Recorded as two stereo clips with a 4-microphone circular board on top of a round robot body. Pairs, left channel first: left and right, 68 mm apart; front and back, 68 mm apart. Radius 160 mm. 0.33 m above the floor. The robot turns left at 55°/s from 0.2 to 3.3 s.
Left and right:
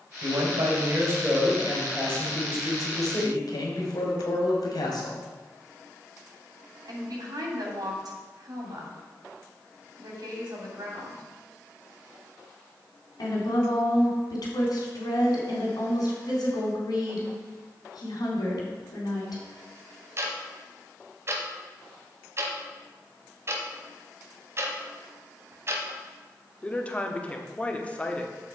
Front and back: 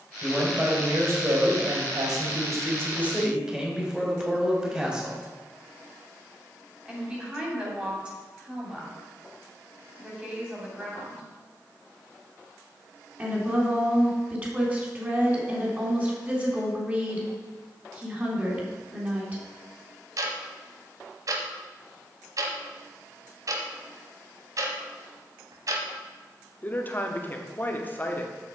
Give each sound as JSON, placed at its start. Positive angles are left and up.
{"t": 0.2, "sound": "a man speaking", "azimuth_deg": -90, "distance_m": 3.5}
{"t": 6.8, "sound": "a woman speaking", "azimuth_deg": -105, "distance_m": 3.0}
{"t": 13.2, "sound": "a woman speaking", "azimuth_deg": 110, "distance_m": 3.5}
{"t": 20.2, "sound": "ticking", "azimuth_deg": -140, "distance_m": 1.2}
{"t": 26.6, "sound": "a woman speaking", "azimuth_deg": 35, "distance_m": 1.6}